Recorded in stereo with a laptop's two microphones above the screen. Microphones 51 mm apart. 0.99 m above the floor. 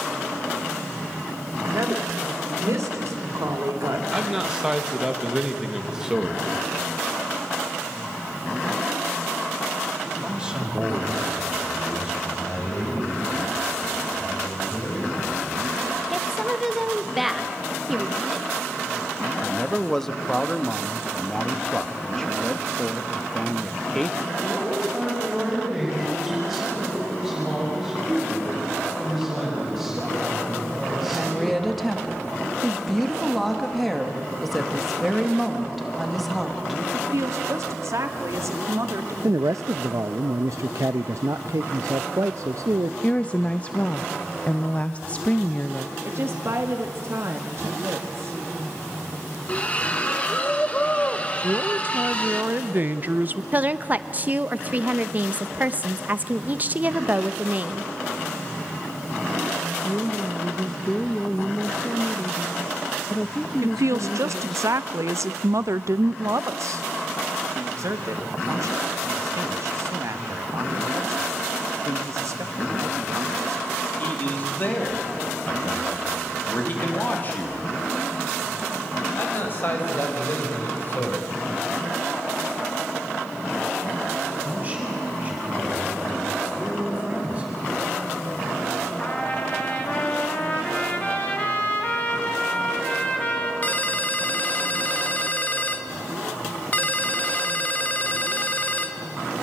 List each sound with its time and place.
1.6 s a woman speaking: 70° right (ahead or behind), 3 m
4.1 s a man speaking: 15° right (ahead or behind), 1.4 m
10.1 s a man speaking: 20° right (ahead or behind), 2.5 m
12.2 s a man speaking: 60° left (ahead or behind), 6.5 m
16.1 s a woman speaking: 5° right (ahead or behind), 0.9 m
19.4 s a man speaking: 10° left (ahead or behind), 1.2 m
24.4 s a man speaking: 10° right (ahead or behind), 5.5 m
31.0 s a woman speaking: centre (ahead or behind), 1.7 m
36.9 s a woman speaking: 65° right (ahead or behind), 2 m
39.2 s a man speaking: 75° right (ahead or behind), 0.6 m
43.0 s a woman speaking: 25° left (ahead or behind), 0.7 m
46.0 s a woman speaking: 50° right (ahead or behind), 1.4 m
49.5 s a splash: 25° left (ahead or behind), 1.3 m
51.4 s a man speaking: 35° right (ahead or behind), 0.6 m
53.5 s a woman speaking: 30° right (ahead or behind), 0.9 m
59.8 s a woman speaking: 5° left (ahead or behind), 1.0 m
63.6 s a woman speaking: 65° right (ahead or behind), 0.5 m
67.5 s a man speaking: 65° right (ahead or behind), 1.3 m
74.0 s a man speaking: 35° left (ahead or behind), 2.5 m
79.2 s a man speaking: 40° left (ahead or behind), 5 m
84.5 s a man speaking: 25° right (ahead or behind), 8.5 m
89.0 s a trumpet: 30° left (ahead or behind), 2 m
93.6 s a ringtone: 30° left (ahead or behind), 0.9 m